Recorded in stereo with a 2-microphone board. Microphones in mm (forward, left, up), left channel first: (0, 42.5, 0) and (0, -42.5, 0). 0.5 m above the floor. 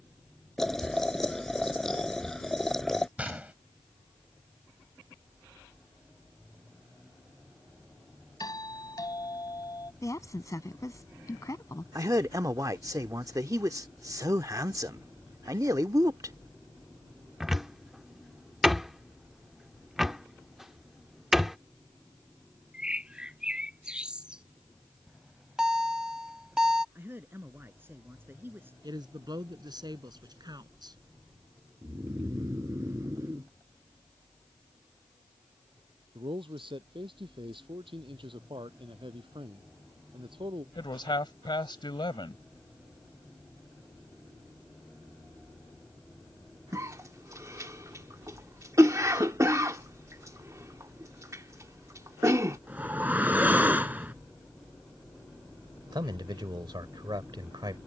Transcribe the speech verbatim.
The absence of it was incredible. I heard Emma White say once that he was so handsome. I nearly whooped. I heard Emma White say once that he was... It is the blow that disables which counts. The rolls were set face-to-face fourteen inches apart in a heavy frame, and the total... It was half past eleven. Some individuals are corrupt in private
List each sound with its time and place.
0.6 s boiling: 5° left (ahead or behind)
3.2 s a gunshot: 15° right (ahead or behind)
8.4 s a doorbell: 50° left (ahead or behind)
10.0 s a woman speaking: 40° left (ahead or behind)
11.9 s a man speaking: 45° right (ahead or behind)
17.4 s a cupboard door: 5° right (ahead or behind)
22.7 s a bird: 10° right (ahead or behind)
25.1 s a bell: 5° right (ahead or behind)
26.9 s a man speaking: 25° right (ahead or behind)
28.8 s a woman speaking: 55° right (ahead or behind)
31.8 s snoring: 40° right (ahead or behind)
36.1 s a man speaking: 85° right
40.8 s a man speaking: 70° left (ahead or behind)
46.7 s a cough: 40° right (ahead or behind)
52.7 s a whoosh: 20° right (ahead or behind)
55.9 s a man speaking: 65° right (ahead or behind)